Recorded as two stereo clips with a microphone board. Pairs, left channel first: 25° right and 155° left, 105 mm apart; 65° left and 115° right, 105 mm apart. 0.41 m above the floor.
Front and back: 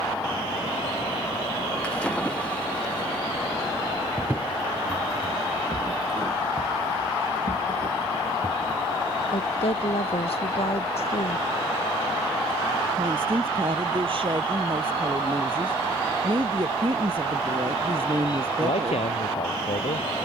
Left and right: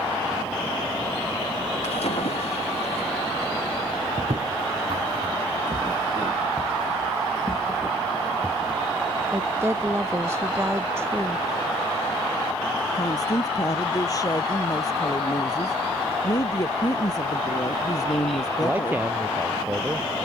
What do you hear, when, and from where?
1.8 s a splash: 55° left
4.2 s footsteps: 130° right; by 9.2 s 150° left
9.3 s a woman speaking: 45° right
12.9 s a woman speaking: 125° left
18.6 s a man speaking: 40° right